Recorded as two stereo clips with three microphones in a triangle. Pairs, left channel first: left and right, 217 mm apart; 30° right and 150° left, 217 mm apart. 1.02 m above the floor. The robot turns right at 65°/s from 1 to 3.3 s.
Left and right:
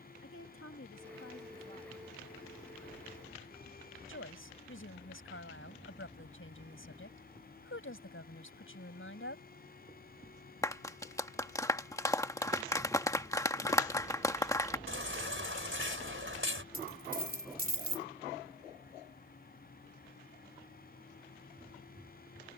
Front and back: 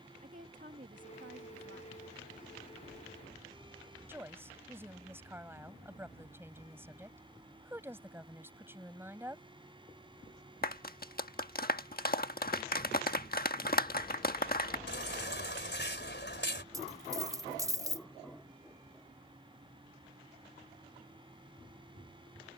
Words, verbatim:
I gave Tommy the surprise before. Joyce, resumed Miss Carlyle, abruptly changing the subject, who does the governess put you in mind of?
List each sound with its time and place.
0.2 s a woman speaking: 100° left; by 2.0 s 165° left
4.1 s a woman speaking: 70° left
10.6 s a clap: 15° left
14.9 s a baby crying: 65° right
16.7 s a dropped coin: 135° right